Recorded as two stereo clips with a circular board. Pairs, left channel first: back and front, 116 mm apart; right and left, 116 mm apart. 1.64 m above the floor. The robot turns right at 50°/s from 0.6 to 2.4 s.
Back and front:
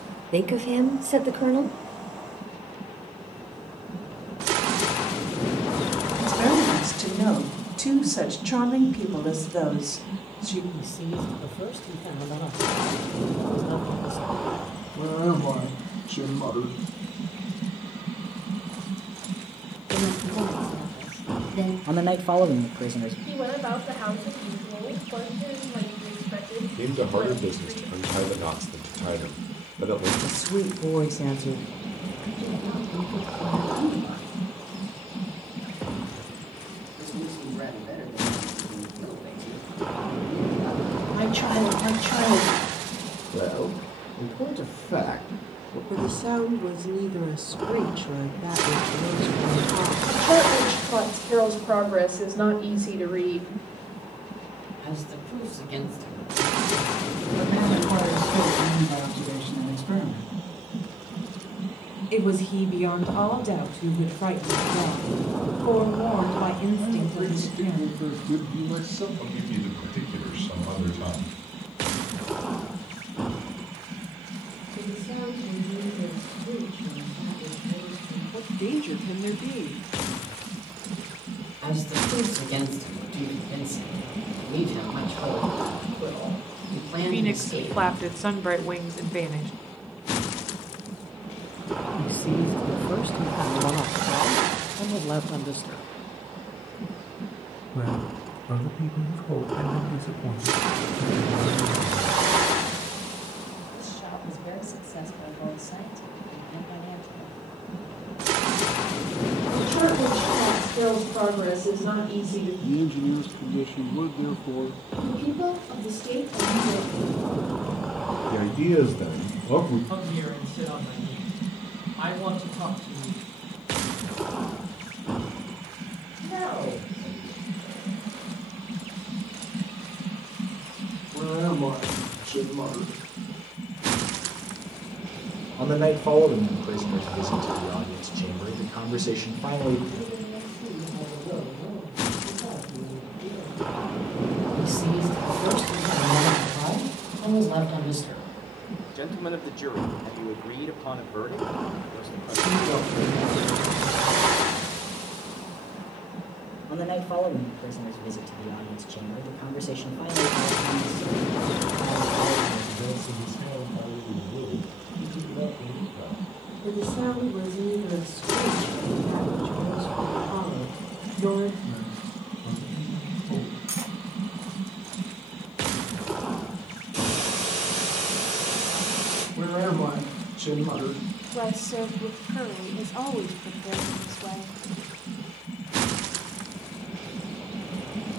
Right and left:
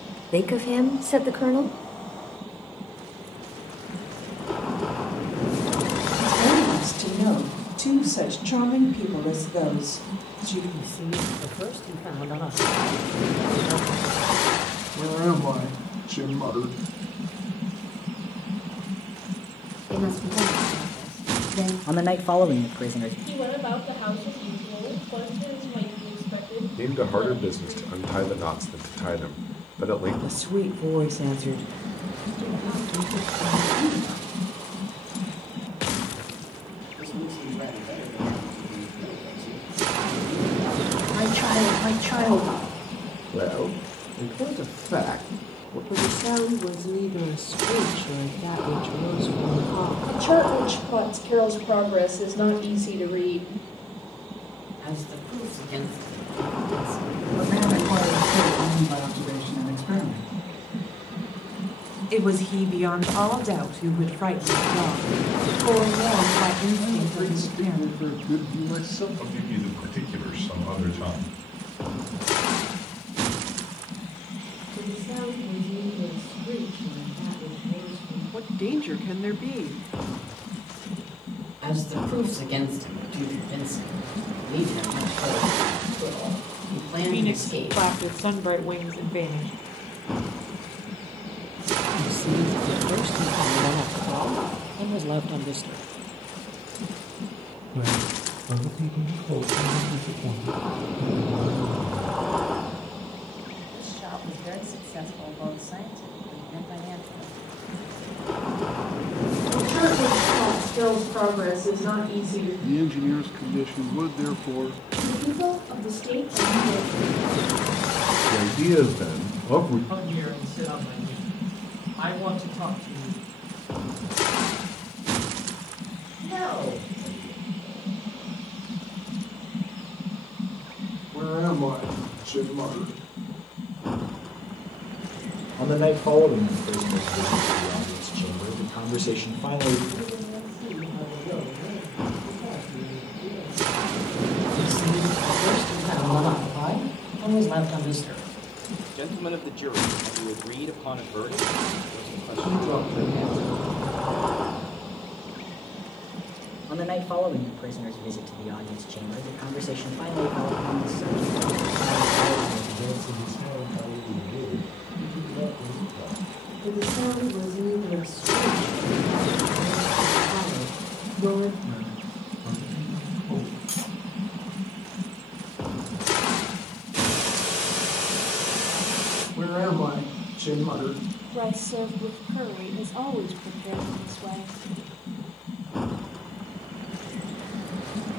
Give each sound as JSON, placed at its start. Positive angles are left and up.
{"t": 0.3, "sound": "a woman speaking", "azimuth_deg": -20, "distance_m": 0.9}
{"t": 6.2, "sound": "a woman speaking", "azimuth_deg": -85, "distance_m": 3.0}
{"t": 10.7, "sound": "a man speaking", "azimuth_deg": -165, "distance_m": 1.2}
{"t": 14.9, "sound": "a woman speaking", "azimuth_deg": 155, "distance_m": 2.5}
{"t": 19.9, "sound": "a woman speaking", "azimuth_deg": 15, "distance_m": 2.5}
{"t": 21.9, "sound": "a man speaking", "azimuth_deg": -25, "distance_m": 0.5}
{"t": 23.3, "sound": "a woman speaking", "azimuth_deg": -70, "distance_m": 2.5}
{"t": 26.8, "sound": "a man speaking", "azimuth_deg": -20, "distance_m": 1.1}
{"t": 30.2, "sound": "a woman speaking", "azimuth_deg": 115, "distance_m": 1.2}
{"t": 32.4, "sound": "a woman speaking", "azimuth_deg": 15, "distance_m": 6.5}
{"t": 37.0, "sound": "a man speaking", "azimuth_deg": 45, "distance_m": 4.5}
{"t": 41.1, "sound": "a man speaking", "azimuth_deg": 160, "distance_m": 3.0}
{"t": 43.3, "sound": "a man speaking", "azimuth_deg": -155, "distance_m": 1.1}
{"t": 45.9, "sound": "a woman speaking", "azimuth_deg": -50, "distance_m": 0.9}
{"t": 50.1, "sound": "a woman speaking", "azimuth_deg": -80, "distance_m": 2.5}
{"t": 54.8, "sound": "a man speaking", "azimuth_deg": 20, "distance_m": 4.0}
{"t": 57.4, "sound": "a man speaking", "azimuth_deg": 20, "distance_m": 3.0}
{"t": 62.1, "sound": "a woman speaking", "azimuth_deg": 180, "distance_m": 2.5}
{"t": 66.8, "sound": "a man speaking", "azimuth_deg": -35, "distance_m": 1.6}
{"t": 69.2, "sound": "a man speaking", "azimuth_deg": 5, "distance_m": 6.0}
{"t": 74.8, "sound": "a woman speaking", "azimuth_deg": 20, "distance_m": 6.5}
{"t": 78.3, "sound": "a woman speaking", "azimuth_deg": -170, "distance_m": 1.0}
{"t": 81.6, "sound": "a man speaking", "azimuth_deg": 45, "distance_m": 5.5}
{"t": 87.0, "sound": "a woman speaking", "azimuth_deg": -95, "distance_m": 0.9}
{"t": 92.0, "sound": "a man speaking", "azimuth_deg": 105, "distance_m": 0.6}
{"t": 97.7, "sound": "a man speaking", "azimuth_deg": 110, "distance_m": 1.1}
{"t": 103.7, "sound": "a woman speaking", "azimuth_deg": 165, "distance_m": 3.0}
{"t": 109.5, "sound": "a woman speaking", "azimuth_deg": -10, "distance_m": 4.5}
{"t": 112.6, "sound": "a man speaking", "azimuth_deg": 175, "distance_m": 0.5}
{"t": 115.0, "sound": "a woman speaking", "azimuth_deg": 50, "distance_m": 4.0}
{"t": 118.3, "sound": "a man speaking", "azimuth_deg": -165, "distance_m": 1.0}
{"t": 119.9, "sound": "a woman speaking", "azimuth_deg": 35, "distance_m": 4.0}
{"t": 126.2, "sound": "a man speaking", "azimuth_deg": 10, "distance_m": 6.5}
{"t": 131.1, "sound": "a woman speaking", "azimuth_deg": 35, "distance_m": 5.5}
{"t": 135.6, "sound": "a man speaking", "azimuth_deg": -55, "distance_m": 1.7}
{"t": 139.9, "sound": "a man speaking", "azimuth_deg": 55, "distance_m": 4.5}
{"t": 144.6, "sound": "a man speaking", "azimuth_deg": -10, "distance_m": 3.5}
{"t": 148.9, "sound": "a man speaking", "azimuth_deg": -130, "distance_m": 1.0}
{"t": 152.4, "sound": "a woman speaking", "azimuth_deg": 40, "distance_m": 6.0}
{"t": 156.7, "sound": "a man speaking", "azimuth_deg": -170, "distance_m": 2.0}
{"t": 162.6, "sound": "a man speaking", "azimuth_deg": 55, "distance_m": 4.5}
{"t": 166.6, "sound": "a woman speaking", "azimuth_deg": 40, "distance_m": 4.5}
{"t": 171.7, "sound": "a man speaking", "azimuth_deg": 155, "distance_m": 1.9}
{"t": 173.7, "sound": "cutlery clinking", "azimuth_deg": 65, "distance_m": 1.6}
{"t": 176.9, "sound": "a hiss", "azimuth_deg": 10, "distance_m": 6.0}
{"t": 179.3, "sound": "a woman speaking", "azimuth_deg": 15, "distance_m": 5.0}
{"t": 181.3, "sound": "a woman speaking", "azimuth_deg": 120, "distance_m": 0.9}